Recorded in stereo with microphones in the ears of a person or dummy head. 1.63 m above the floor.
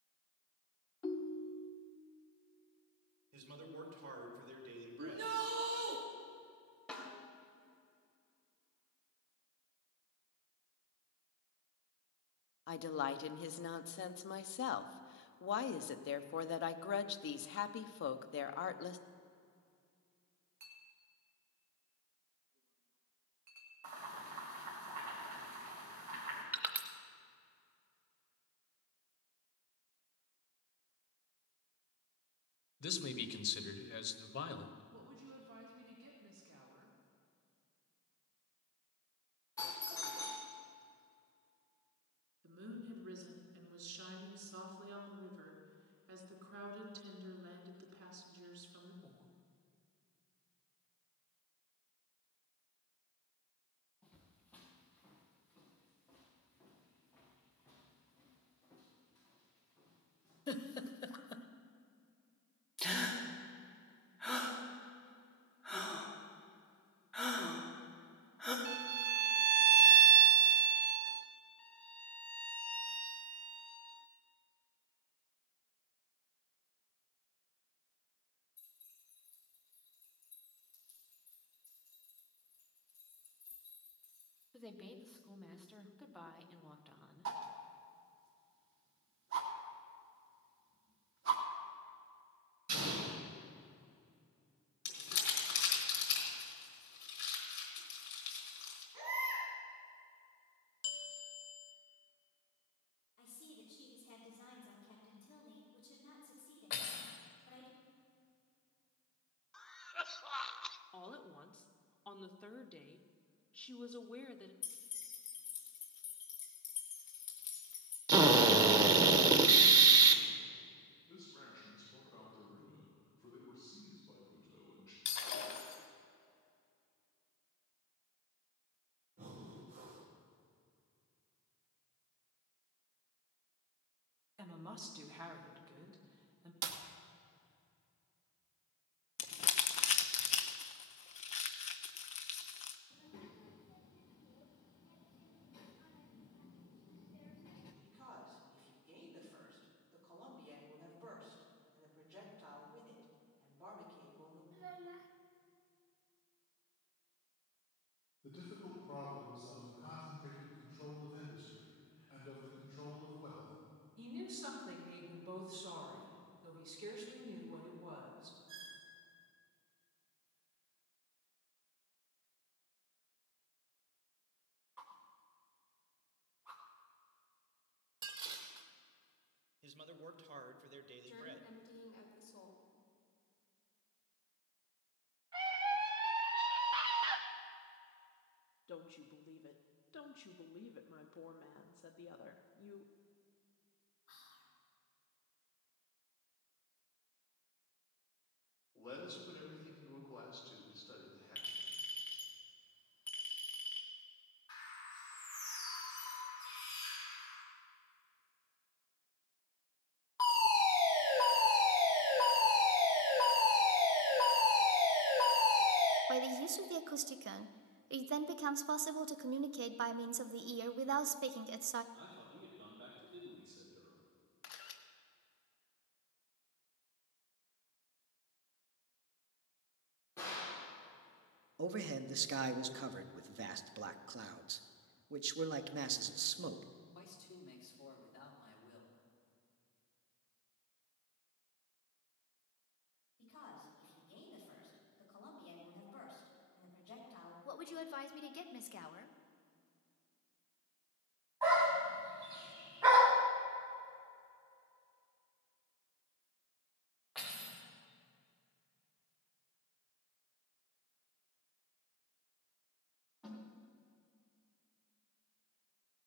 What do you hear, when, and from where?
1.0 s a ringtone: 35° left (ahead or behind), 0.8 m
3.3 s a man speaking: 80° right, 2.5 m
5.0 s a shout: 75° right (ahead or behind), 1.7 m
6.9 s a snare drum: centre (ahead or behind), 2.5 m
12.7 s a woman speaking: 70° left (ahead or behind), 0.8 m
20.6 s a clink: 60° right (ahead or behind), 1.6 m
23.8 s boiling: 45° right (ahead or behind), 3 m
26.5 s crushing: 5° right (ahead or behind), 1.0 m
32.8 s a man speaking: 65° left (ahead or behind), 1.2 m
34.9 s a woman speaking: 70° right (ahead or behind), 1.9 m
39.6 s a doorbell: 15° left (ahead or behind), 2 m
42.4 s a woman speaking: 70° right (ahead or behind), 3.5 m
49.0 s breathing: 5° right (ahead or behind), 1.2 m
54.0 s footsteps: 5° left (ahead or behind), 2.5 m; by 60.4 s 10° left (ahead or behind), 11.5 m
60.5 s a giggle: 30° left (ahead or behind), 0.8 m
62.8 s a gasp: 5° right (ahead or behind), 2.5 m
68.7 s a violin: 50° right (ahead or behind), 0.6 m
71.6 s a violin: 5° left (ahead or behind), 0.8 m
78.6 s keys jangling: 15° left (ahead or behind), 6 m
84.5 s a woman speaking: 5° right (ahead or behind), 1.1 m
87.2 s a whoosh: 65° right (ahead or behind), 1.7 m
92.7 s an explosion: 45° right (ahead or behind), 5.5 m
94.8 s crumpling: 80° left, 3.5 m
98.9 s a baby crying: 30° right (ahead or behind), 5.5 m
100.8 s a bell: 65° left (ahead or behind), 1.2 m
103.2 s a woman speaking: 50° left (ahead or behind), 3.5 m
106.7 s cutlery clinking: 70° left (ahead or behind), 3 m
109.5 s a cough: 5° left (ahead or behind), 0.7 m
110.9 s a woman speaking: 15° left (ahead or behind), 0.6 m
114.6 s keys jangling: 35° left (ahead or behind), 1.8 m
118.1 s a drill: 15° right (ahead or behind), 0.8 m
121.1 s a man speaking: 15° left (ahead or behind), 5 m
125.0 s breaking glass: 55° left (ahead or behind), 2 m
129.2 s breathing: 50° right (ahead or behind), 1.4 m
134.4 s a woman speaking: 20° right (ahead or behind), 1.7 m
136.6 s a clap: 55° right (ahead or behind), 0.9 m
139.2 s crumpling: 35° left (ahead or behind), 0.7 m
142.9 s a child speaking: 50° left (ahead or behind), 1.0 m
147.8 s a woman speaking: 20° right (ahead or behind), 4.5 m
154.5 s a child speaking: 60° right (ahead or behind), 1.3 m
158.2 s a man speaking: 30° left (ahead or behind), 5.5 m
164.0 s a woman speaking: 45° right (ahead or behind), 4.5 m
168.5 s a squeak: 65° right (ahead or behind), 2.5 m
174.8 s a whoosh: 10° right (ahead or behind), 1.1 m
178.0 s dishes clattering: 15° right (ahead or behind), 1.1 m
179.6 s a man speaking: 40° right (ahead or behind), 1.1 m
181.1 s a woman speaking: 80° left, 3 m
185.3 s a scream: 30° right (ahead or behind), 1.1 m
188.7 s a woman speaking: 75° left (ahead or behind), 0.8 m
194.1 s whispering: 65° left (ahead or behind), 3 m
198.8 s a man speaking: 15° left (ahead or behind), 6 m
201.3 s a clink: 10° left (ahead or behind), 2 m
204.5 s a bird: 25° left (ahead or behind), 4.5 m
210.2 s a fire alarm: 15° left (ahead or behind), 3 m
216.1 s a woman speaking: 65° right (ahead or behind), 0.5 m
221.9 s a man speaking: 65° right (ahead or behind), 3 m
224.4 s a camera shutter: 85° left, 1.1 m
230.2 s a gunshot: 10° left (ahead or behind), 5 m
231.6 s a man speaking: 60° right (ahead or behind), 0.8 m
236.9 s a man speaking: 70° left (ahead or behind), 3 m
243.2 s a woman speaking: 80° left, 3 m
247.4 s a woman speaking: 50° left (ahead or behind), 0.9 m
251.4 s a dog barking: 25° right (ahead or behind), 3.5 m
257.1 s cutlery clinking: 5° right (ahead or behind), 3 m
263.2 s a snare drum: 5° right (ahead or behind), 2.5 m